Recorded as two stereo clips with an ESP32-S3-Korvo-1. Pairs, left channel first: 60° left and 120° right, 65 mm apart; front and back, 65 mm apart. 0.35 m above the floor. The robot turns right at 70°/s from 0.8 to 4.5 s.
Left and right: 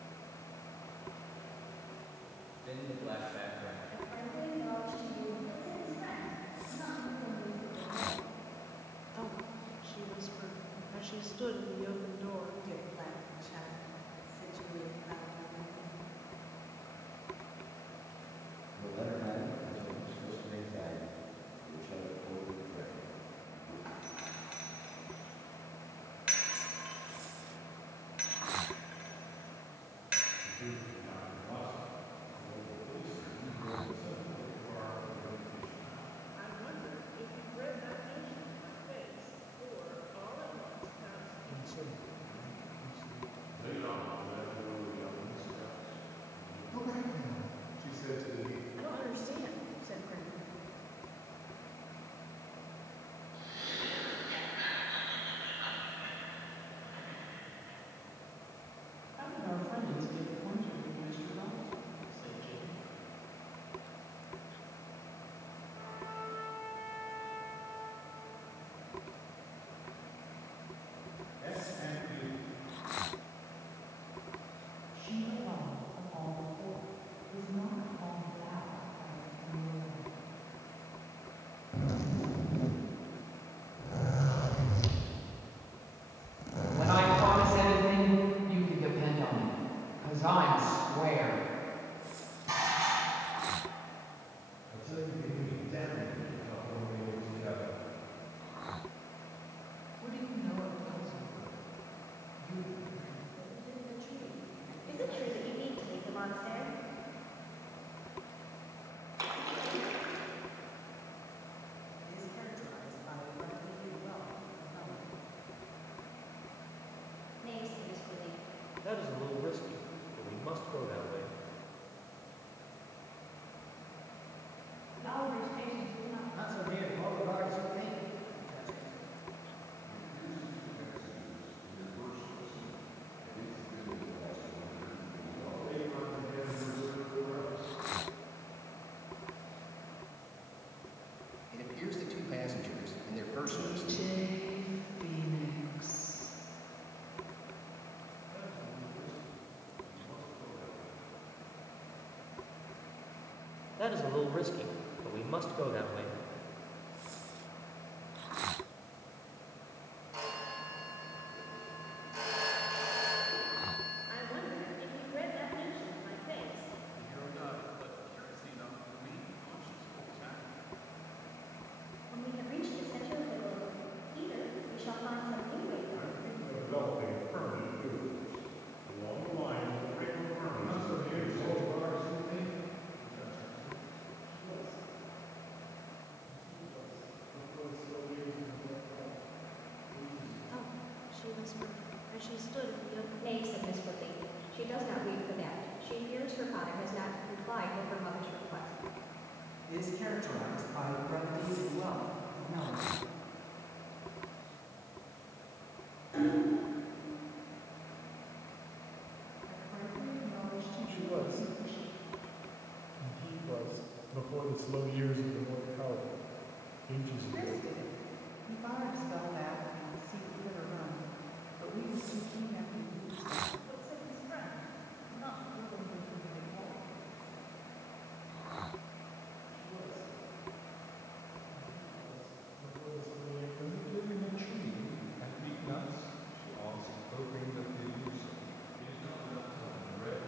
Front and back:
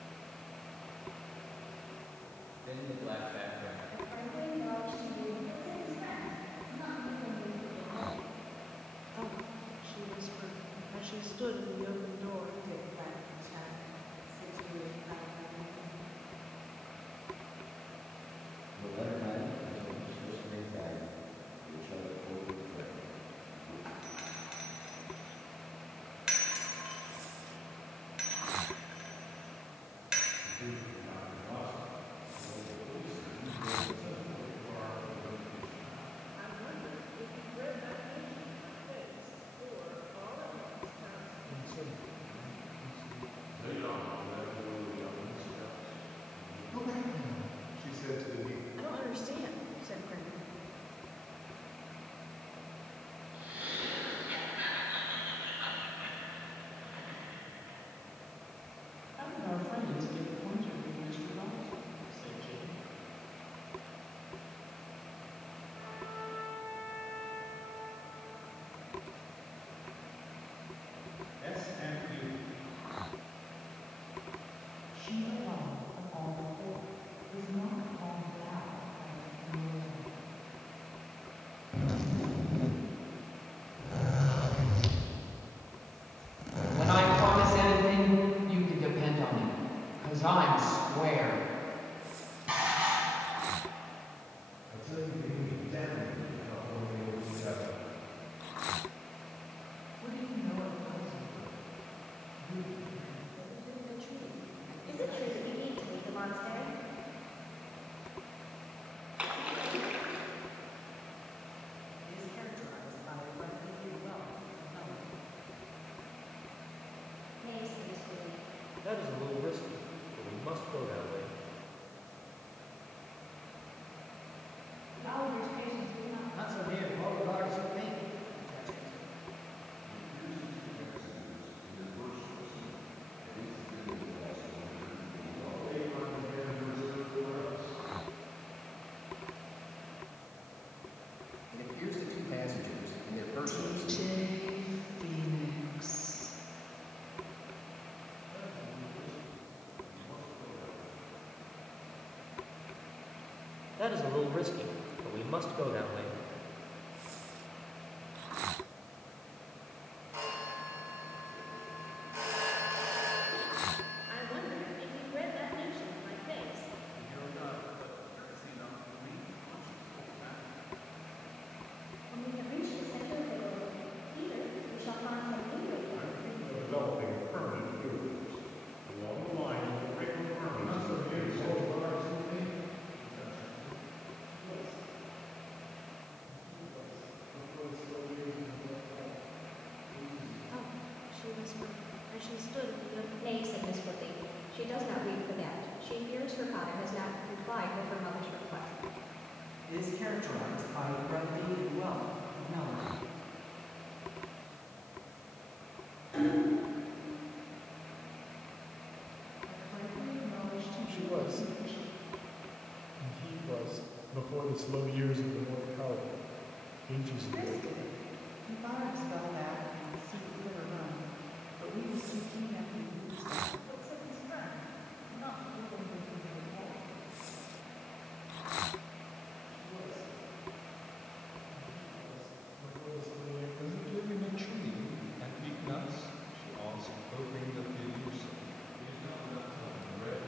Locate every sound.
2.5 s a man speaking: 175° left, 1.4 m; by 3.8 s 95° right, 1.4 m
3.9 s a woman speaking: 5° left, 2 m; by 5.4 s 50° left, 2 m
5.5 s a woman speaking: 150° left, 2.5 m
9.1 s a woman speaking: 170° right, 0.9 m
12.6 s a woman speaking: 150° left, 1.9 m
18.8 s a man speaking: 130° right, 3 m
23.9 s a doorbell: 130° right, 1.5 m
30.4 s a man speaking: 135° left, 2 m
36.4 s a woman speaking: 150° left, 1.1 m
41.5 s a man speaking: 40° right, 1.0 m
43.5 s a man speaking: 120° right, 3.5 m
46.7 s a man speaking: 75° left, 2.5 m
48.8 s a woman speaking: 110° right, 1.2 m
53.3 s laughter: 120° right, 2.5 m
59.2 s a woman speaking: 80° right, 2.5 m
65.8 s a trumpet: 100° right, 3 m
71.4 s a man speaking: 80° left, 2.5 m
74.9 s a woman speaking: 80° right, 2.5 m
81.7 s a zipper: 80° left, 0.7 m
86.7 s a woman speaking: 90° right, 2 m
92.5 s dishes clattering: 115° right, 1.9 m
94.7 s a man speaking: 155° right, 2 m
100.0 s a woman speaking: 45° right, 1.8 m
103.3 s a man speaking: 95° right, 2.5 m
104.9 s a woman speaking: 15° left, 1.8 m
109.2 s a splash: 110° right, 1.1 m
112.0 s a man speaking: 70° left, 1.9 m
117.4 s a woman speaking: 150° left, 3.5 m
118.8 s a man speaking: 125° left, 0.9 m
125.0 s a woman speaking: straight behind, 3.5 m
126.3 s a man speaking: 90° right, 2.5 m
129.8 s a man speaking: 125° right, 2.0 m
135.3 s a man speaking: 165° left, 3.5 m
141.5 s a man speaking: 25° right, 1.4 m
143.5 s a woman speaking: 60° left, 0.9 m
148.3 s a man speaking: 65° right, 1.9 m
153.8 s a man speaking: 120° left, 0.8 m
160.1 s a phone ringing: 135° right, 2.0 m
164.1 s a woman speaking: 80° left, 1.5 m
166.9 s a man speaking: 15° right, 1.6 m
172.1 s a woman speaking: 25° right, 1.6 m
175.9 s a man speaking: 65° left, 2.5 m
180.6 s a man speaking: 70° right, 2.5 m
184.2 s a man speaking: 150° right, 3.5 m
190.5 s a woman speaking: 130° left, 0.9 m
193.2 s a woman speaking: 45° left, 1.0 m
199.7 s a man speaking: 130° right, 2 m
206.1 s hammering: 75° left, 1.5 m
209.5 s a woman speaking: 80° right, 2.5 m
210.9 s a man speaking: 110° right, 1.0 m
217.3 s a woman speaking: 155° right, 1.4 m
223.7 s a woman speaking: 20° left, 1.8 m
229.5 s a man speaking: 85° right, 2.5 m
233.6 s a man speaking: 85° left, 1.3 m
238.8 s a man speaking: 165° left, 4 m